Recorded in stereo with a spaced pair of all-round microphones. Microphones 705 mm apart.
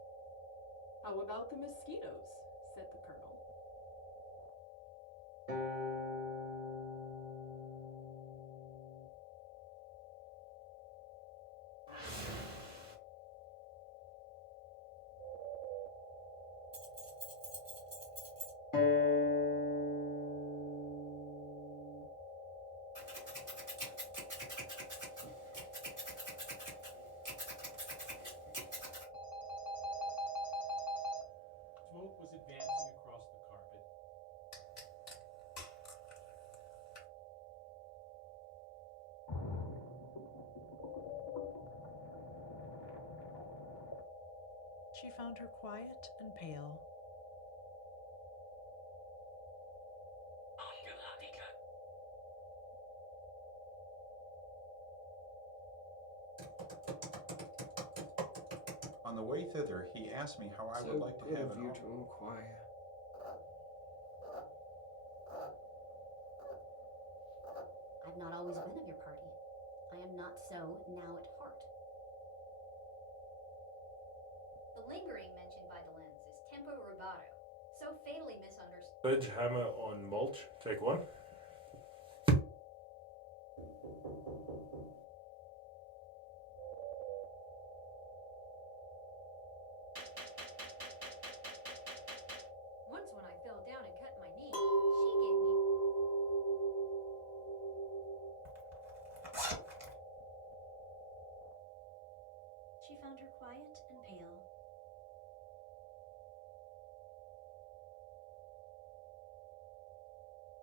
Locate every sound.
1.0 s a woman speaking: 30° left (ahead or behind), 0.7 m
5.5 s a guitar: 55° right (ahead or behind), 1.4 m
11.9 s a whoosh: 5° right (ahead or behind), 1.5 m
16.7 s keys jangling: 65° right (ahead or behind), 1.9 m
18.7 s a guitar: 30° left (ahead or behind), 1.3 m
22.9 s scissors: 25° right (ahead or behind), 1.4 m
29.1 s a phone ringing: centre (ahead or behind), 1.0 m
31.9 s a man speaking: 55° right (ahead or behind), 2 m
34.5 s a pop: 75° left (ahead or behind), 1.2 m
39.3 s a splash: 40° left (ahead or behind), 0.7 m
44.9 s a woman speaking: 60° left (ahead or behind), 0.6 m
50.6 s whispering: centre (ahead or behind), 0.7 m
56.4 s typing on a keyboard: 40° right (ahead or behind), 2.5 m
59.0 s a man speaking: 5° right (ahead or behind), 0.9 m
60.7 s a man speaking: 10° left (ahead or behind), 0.7 m
63.1 s a squeak: 50° right (ahead or behind), 1.6 m
68.0 s a woman speaking: 5° right (ahead or behind), 1.1 m
74.8 s a woman speaking: 80° right, 1.2 m
79.0 s hammering: 10° right (ahead or behind), 0.7 m
83.6 s knocking: 55° right (ahead or behind), 1.0 m
90.0 s a gunshot: 70° right (ahead or behind), 1.5 m
92.9 s a woman speaking: 60° right (ahead or behind), 1.3 m
94.5 s a clink: 20° left (ahead or behind), 0.8 m
98.5 s a zipper: 20° right (ahead or behind), 1.7 m
102.8 s a woman speaking: 45° right (ahead or behind), 2.5 m